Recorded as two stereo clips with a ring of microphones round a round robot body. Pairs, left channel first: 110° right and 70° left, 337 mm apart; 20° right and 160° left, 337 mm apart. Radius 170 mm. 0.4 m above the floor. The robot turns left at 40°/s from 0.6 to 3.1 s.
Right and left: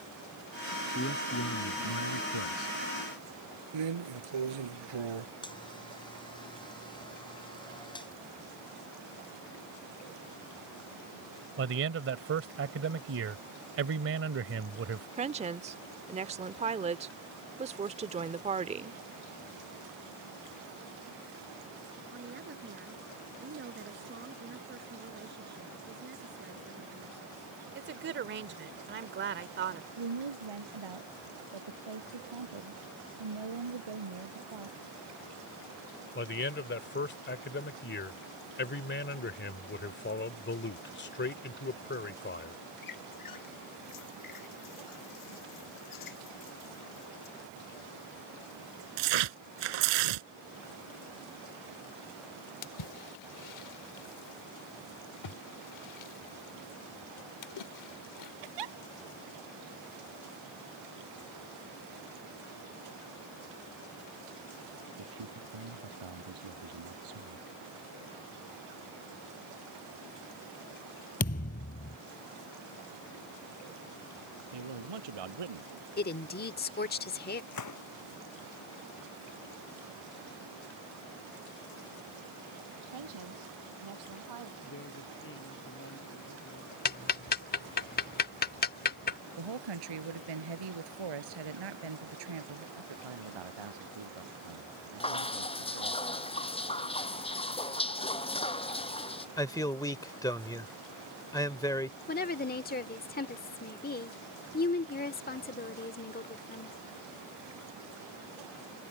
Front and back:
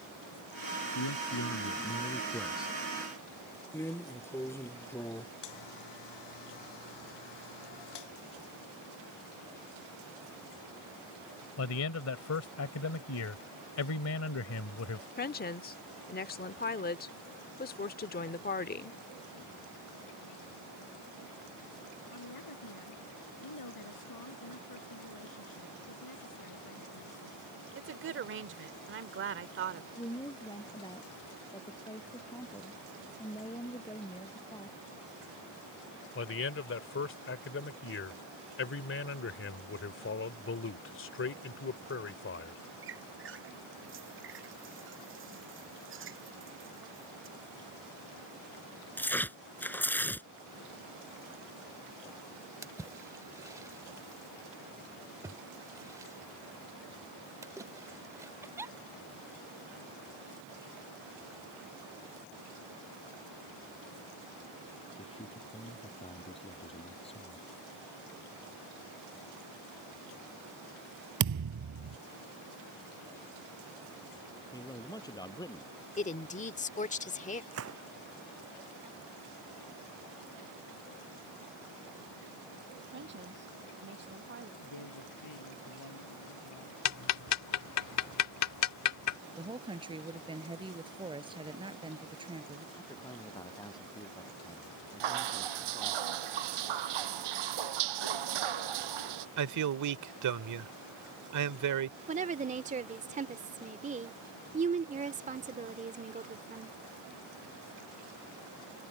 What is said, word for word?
Here, here, my request. In and closing the drawer. By the end of that first academic year, every man under him would have... Prenchance, an excellent pilot, was forced to join the party. It's a good arrangement, and I'm glad I thought of it. We moved rented out, but the place was haunted, and no one would go near the house. By the end of that first academic year, every man under him would have followed the loot straight into a prairie fire. About Britain. It indeed scorched his hair. The whole country would have been heavy with forest had it not been for the tramp of the carpet. About a thousand feet by the time. I feel weak, Domia. I am very... Whatever the nature of these tempests may be, human irresponsibility is mingled with them.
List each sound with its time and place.
0.9 s a man speaking: 50° right; by 2.8 s 120° right
3.7 s a drawer: 60° left
5.4 s a buzzer: 35° right
11.6 s a man speaking: 20° left
15.2 s a woman speaking: 15° left
22.1 s a woman speaking: 5° left
27.8 s a woman speaking: 115° left
30.0 s a woman speaking: 55° left
36.1 s a man speaking: 65° right
42.8 s a squeak: 145° right
49.0 s tearing paper: 60° left
52.6 s a splash: 125° right
58.4 s a giggle: 75° left
65.0 s a man speaking: 50° left
71.2 s a thud: 175° right
74.5 s a man speaking: 55° left
76.0 s a woman speaking: 75° right
77.5 s a gunshot: 155° right
82.9 s a woman speaking: 100° left
84.6 s a woman speaking: 55° right
86.8 s ticking: 55° right
89.4 s a woman speaking: 80° left
92.8 s a man speaking: 55° left
95.0 s dripping: 175° left
99.4 s a man speaking: 170° left
102.1 s a woman speaking: 150° right